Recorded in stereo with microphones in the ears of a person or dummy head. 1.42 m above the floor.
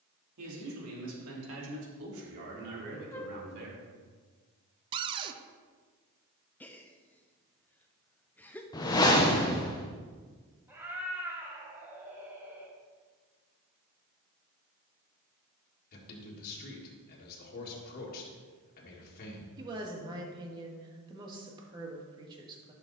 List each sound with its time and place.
0.4 s a man speaking: 75° right (ahead or behind), 3 m; by 3.9 s 55° right (ahead or behind), 4.5 m
3.1 s a flute: 15° left (ahead or behind), 0.9 m
4.9 s a cupboard door: 25° right (ahead or behind), 0.7 m
6.6 s a gasp: 10° left (ahead or behind), 0.6 m
8.7 s a whoosh: 20° left (ahead or behind), 0.9 m
10.7 s a cat meowing: 15° right (ahead or behind), 2.5 m
15.9 s a man speaking: 50° left (ahead or behind), 2.0 m
19.6 s a woman speaking: 25° right (ahead or behind), 1.8 m